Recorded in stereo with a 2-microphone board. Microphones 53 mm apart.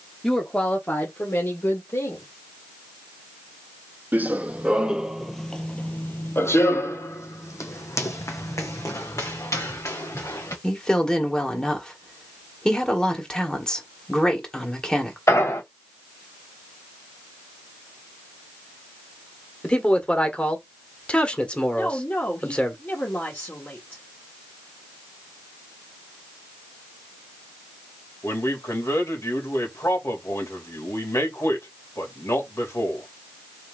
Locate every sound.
0.2 s a woman speaking: 5° left (ahead or behind), 1.1 m; by 2.2 s 55° left (ahead or behind), 2.5 m
4.1 s running footsteps: 35° right (ahead or behind), 1.0 m; by 10.5 s 70° left (ahead or behind), 2.5 m
10.6 s a woman speaking: 15° left (ahead or behind), 1.6 m
15.3 s an explosion: 55° left (ahead or behind), 2.5 m
19.6 s a man speaking: 20° left (ahead or behind), 1.2 m
21.8 s a woman speaking: 40° left (ahead or behind), 1.6 m
28.2 s a man speaking: 65° left (ahead or behind), 2.5 m